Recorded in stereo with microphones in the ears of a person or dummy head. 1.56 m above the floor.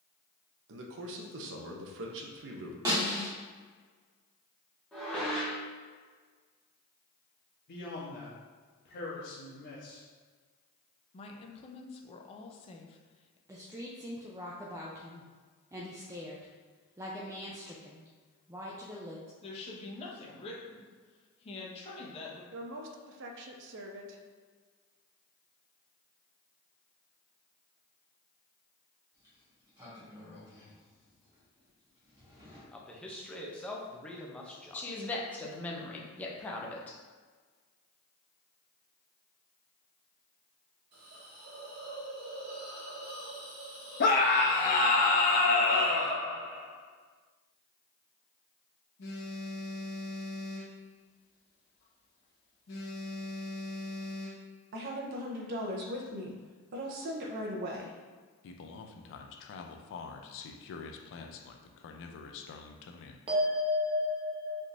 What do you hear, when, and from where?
0.7 s a man speaking: 70° right (ahead or behind), 0.8 m
2.9 s a snare drum: 20° right (ahead or behind), 1.4 m
4.9 s dishes clattering: centre (ahead or behind), 1.5 m
7.7 s a man speaking: 55° left (ahead or behind), 1.2 m
11.1 s a woman speaking: 30° left (ahead or behind), 0.7 m
13.5 s a woman speaking: 15° right (ahead or behind), 0.5 m
19.4 s a woman speaking: 35° left (ahead or behind), 1.3 m
22.5 s a woman speaking: 65° right (ahead or behind), 0.7 m
29.1 s a sliding door: 20° right (ahead or behind), 1.8 m
32.7 s a man speaking: 5° left (ahead or behind), 0.7 m
34.7 s a woman speaking: 10° left (ahead or behind), 0.9 m
40.9 s a hiss: 55° right (ahead or behind), 1.9 m
44.0 s a scream: 50° left (ahead or behind), 0.8 m
49.0 s a phone buzzing: 65° left (ahead or behind), 1.3 m
54.7 s a woman speaking: 50° right (ahead or behind), 0.8 m
58.4 s a man speaking: 65° left (ahead or behind), 0.6 m
63.3 s a bell: 30° right (ahead or behind), 0.9 m